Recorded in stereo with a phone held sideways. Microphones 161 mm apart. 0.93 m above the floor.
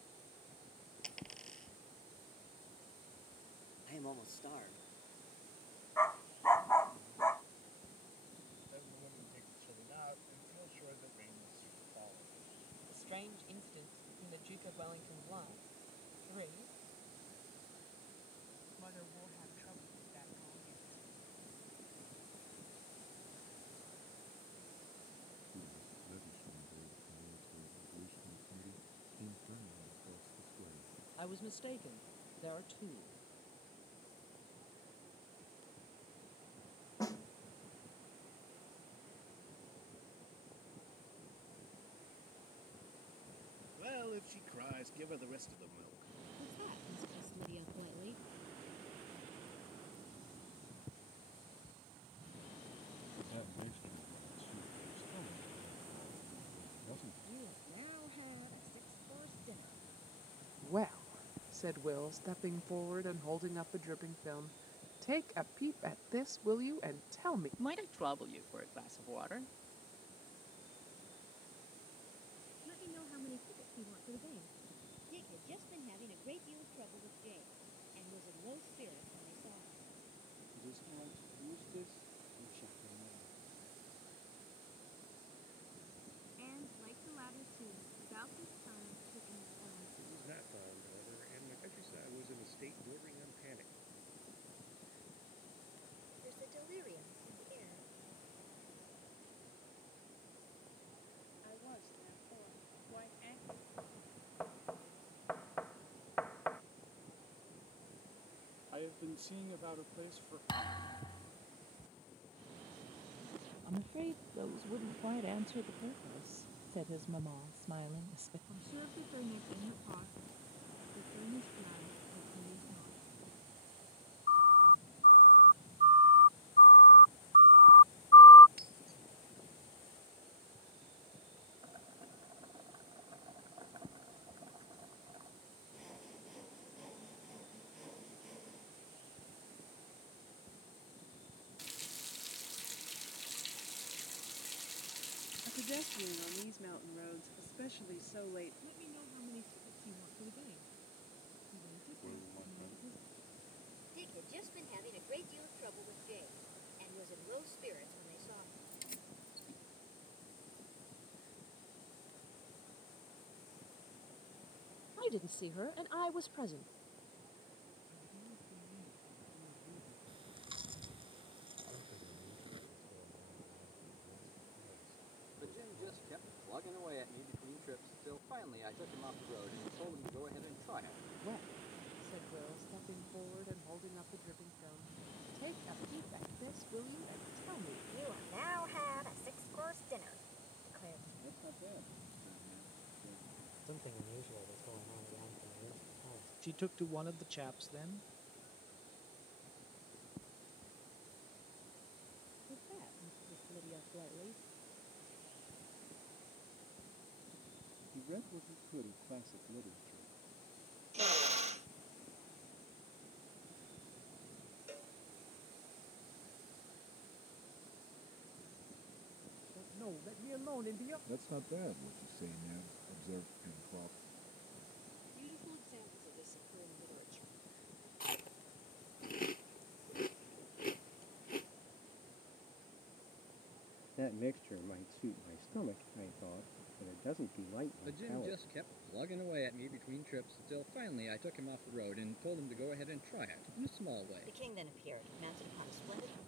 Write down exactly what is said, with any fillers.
I am almost starved. Then the woman takes the children out and feels sure that rain will soon fall. A strange incident in the Duke of Wellington's life. Three. Mother will have trouble with that volume. I was mistaken. There are two. Well, if she cries, give her the rest of the milk. What's that? Asked Lydia politely. That makes me wasn't it? You now have a six-course dinner. Well, said Will, stepping forward and holding up a dripping film. Take a peep at this, will you, and tell me. Might I trouble you for a glass of water? Let me know how many tickets you want for the game. Dick had just been having a great deal of trouble with Jane, and was in low spirits when they saw him. It is Aunt Eustace and Chaperone. And, like the latter two, about this time, took in his time. It was that time, however, and my countryside was in a state bordering on panic. There's a delirium in the air. I was, therefore, quite angry. I have been seeing about a place for... I'm afraid those wouldn't quite answer the purpose, said his mamma, smiling. Observe the furnace in the pot. The furnace fly, but he is not. Pedestrian on these mountain roads, especially so late. Let me know how many tickets you want for the game. Dick had just been having a great deal of trouble with Jane, and was in low spirits when they saw him. I didn't see her, and I was present. Just kept plugging away at me between trips, till finally I took him off the road and told him to go ahead and try it. Well, said Will, stepping forward and holding up the dripping film. Take a peep at this, will you, and tell me. You will now have a six-course dinner, declared. That's not bad. Something unusual was going on around the house. She took to one of the chaps then. What's that? Mistress Lydia politely. He read what he could of classic literature. No, let me alone, India. That's not bad, what you say, Ned, observed Pencroft. Beautiful examples of this occur in literature. That mixture might suit my stomach, I thought. But it doesn't delight my But Jim palate. Just kept plugging away at me between trips, until finally I took him off the road and told him to go ahead and try it, in a small way. The king then appeared, mounted upon a splendid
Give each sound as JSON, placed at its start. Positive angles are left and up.
{"t": 1.0, "sound": "a dropped coin", "side_deg": 5}
{"t": 3.9, "sound": "a man speaking", "side_deg": 60}
{"t": 6.0, "sound": "a dog barking", "side_deg": 15}
{"t": 8.7, "sound": "a man speaking", "side_deg": -70}
{"t": 12.9, "sound": "a woman speaking", "side_deg": -40}
{"t": 18.8, "sound": "a woman speaking", "side_deg": 10}
{"t": 25.5, "sound": "a man speaking", "side_deg": -80}
{"t": 31.2, "sound": "a woman speaking", "side_deg": 35}
{"t": 37.0, "sound": "a snare drum", "side_deg": 20}
{"t": 43.8, "sound": "a man speaking", "side_deg": -65}
{"t": 46.4, "sound": "a woman speaking", "side_deg": -50}
{"t": 53.3, "sound": "a man speaking", "side_deg": 40}
{"t": 57.2, "sound": "a woman speaking", "side_deg": -35}
{"t": 60.6, "sound": "a woman speaking", "side_deg": -20}
{"t": 67.6, "sound": "a man speaking", "side_deg": 0}
{"t": 72.7, "sound": "a woman speaking", "side_deg": 10}
{"t": 75.1, "sound": "a woman speaking", "side_deg": -50}
{"t": 80.5, "sound": "a man speaking", "side_deg": -60}
{"t": 86.4, "sound": "a woman speaking", "side_deg": -15}
{"t": 90.0, "sound": "a man speaking", "side_deg": -85}
{"t": 96.2, "sound": "a woman speaking", "side_deg": -80}
{"t": 101.4, "sound": "a woman speaking", "side_deg": 70}
{"t": 103.5, "sound": "knocking", "side_deg": 10}
{"t": 108.7, "sound": "a man speaking", "side_deg": -35}
{"t": 110.5, "sound": "a thud", "side_deg": 30}
{"t": 113.7, "sound": "a woman speaking", "side_deg": -40}
{"t": 118.5, "sound": "a woman speaking", "side_deg": -35}
{"t": 124.3, "sound": "a siren", "side_deg": 85}
{"t": 128.6, "sound": "breaking glass", "side_deg": -70}
{"t": 131.6, "sound": "boiling", "side_deg": -30}
{"t": 135.7, "sound": "sawing", "side_deg": 0}
{"t": 141.6, "sound": "a running tap", "side_deg": 0}
{"t": 145.4, "sound": "a woman speaking", "side_deg": 80}
{"t": 148.6, "sound": "a woman speaking", "side_deg": -40}
{"t": 152.0, "sound": "a man speaking", "side_deg": 65}
{"t": 153.9, "sound": "a woman speaking", "side_deg": -60}
{"t": 158.7, "sound": "keys jangling", "side_deg": 60}
{"t": 165.0, "sound": "a woman speaking", "side_deg": 30}
{"t": 167.9, "sound": "a man speaking", "side_deg": -65}
{"t": 170.1, "sound": "chewing", "side_deg": -30}
{"t": 171.7, "sound": "a man speaking", "side_deg": -70}
{"t": 175.4, "sound": "a man speaking", "side_deg": -20}
{"t": 181.2, "sound": "a woman speaking", "side_deg": -25}
{"t": 187.9, "sound": "a woman speaking", "side_deg": -15}
{"t": 191.2, "sound": "a man speaking", "side_deg": -65}
{"t": 193.7, "sound": "a man speaking", "side_deg": 40}
{"t": 196.4, "sound": "a man speaking", "side_deg": -5}
{"t": 202.5, "sound": "a woman speaking", "side_deg": -5}
{"t": 207.9, "sound": "a man speaking", "side_deg": -60}
{"t": 210.9, "sound": "a drill", "side_deg": -45}
{"t": 214.7, "sound": "a cowbell", "side_deg": -15}
{"t": 219.6, "sound": "a woman speaking", "side_deg": -20}
{"t": 221.1, "sound": "a man speaking", "side_deg": -65}
{"t": 225.1, "sound": "a woman speaking", "side_deg": -45}
{"t": 228.0, "sound": "chewing", "side_deg": 60}
{"t": 234.0, "sound": "a man speaking", "side_deg": 55}
{"t": 237.8, "sound": "a man speaking", "side_deg": -75}
{"t": 244.3, "sound": "a woman speaking", "side_deg": -45}